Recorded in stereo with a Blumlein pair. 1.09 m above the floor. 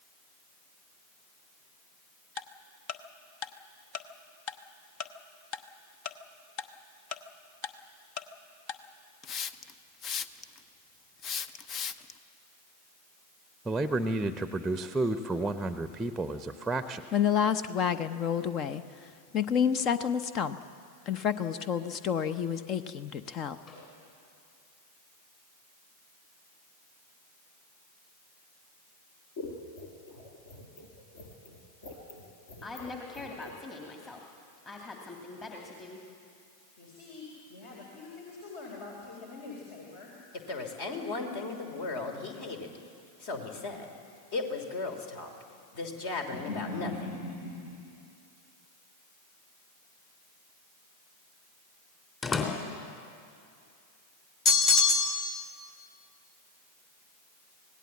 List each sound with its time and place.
2.4 s ticking: 40° left, 1.0 m
9.2 s a hiss: 25° left, 0.7 m
13.7 s a man speaking: 10° right, 0.9 m
17.1 s a woman speaking: 35° left, 0.8 m
23.7 s a microwave: 40° left, 9 m
29.4 s scissors: 55° left, 5 m
32.6 s a woman speaking: 20° left, 2.5 m
36.8 s a woman speaking: 55° left, 4.5 m
40.3 s a woman speaking: 50° left, 3 m
46.3 s laughter: 65° left, 8.5 m
52.2 s a door slam: 20° left, 3.5 m
54.5 s a bell: 25° left, 2 m